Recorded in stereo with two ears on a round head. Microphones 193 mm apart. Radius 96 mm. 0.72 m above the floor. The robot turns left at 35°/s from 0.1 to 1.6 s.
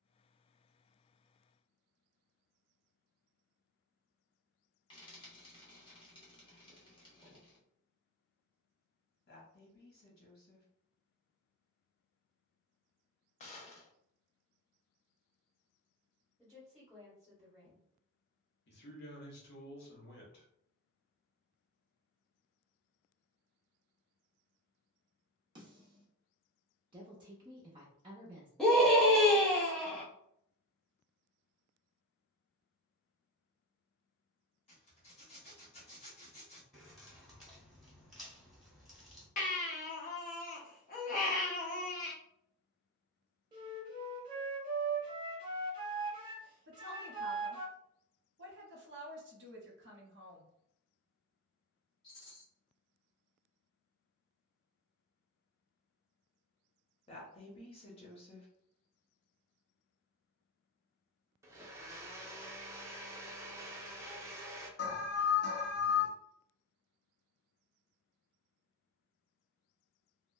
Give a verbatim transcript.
That may be, said Joseph. The gypsy glanced at the ring. He threw down his tools and went. Devil take me if I've ever been... But tell me, Papa, what had the flowers to do with your coming home? That may be, said Joseph.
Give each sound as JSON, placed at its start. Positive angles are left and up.
{"t": 4.9, "sound": "frying", "side_deg": 25, "distance_m": 1.0}
{"t": 9.3, "sound": "a woman speaking", "side_deg": 45, "distance_m": 1.6}
{"t": 13.4, "sound": "a gunshot", "side_deg": 30, "distance_m": 0.5}
{"t": 16.4, "sound": "a woman speaking", "side_deg": 5, "distance_m": 1.4}
{"t": 18.7, "sound": "a man speaking", "side_deg": 55, "distance_m": 0.9}
{"t": 25.6, "sound": "a snare drum", "side_deg": -20, "distance_m": 0.7}
{"t": 26.9, "sound": "a woman speaking", "side_deg": -20, "distance_m": 0.5}
{"t": 28.6, "sound": "a scream", "side_deg": 5, "distance_m": 0.6}
{"t": 34.7, "sound": "a zipper", "side_deg": 30, "distance_m": 1.2}
{"t": 36.7, "sound": "keys jangling", "side_deg": 0, "distance_m": 0.9}
{"t": 39.4, "sound": "a baby crying", "side_deg": 40, "distance_m": 0.6}
{"t": 43.5, "sound": "a flute", "side_deg": -20, "distance_m": 0.8}
{"t": 46.7, "sound": "a woman speaking", "side_deg": -55, "distance_m": 0.9}
{"t": 52.0, "sound": "a rattle", "side_deg": 20, "distance_m": 1.5}
{"t": 57.1, "sound": "a woman speaking", "side_deg": 25, "distance_m": 0.8}
{"t": 61.4, "sound": "a blender", "side_deg": -15, "distance_m": 0.5}
{"t": 64.8, "sound": "an alarm", "side_deg": 55, "distance_m": 0.7}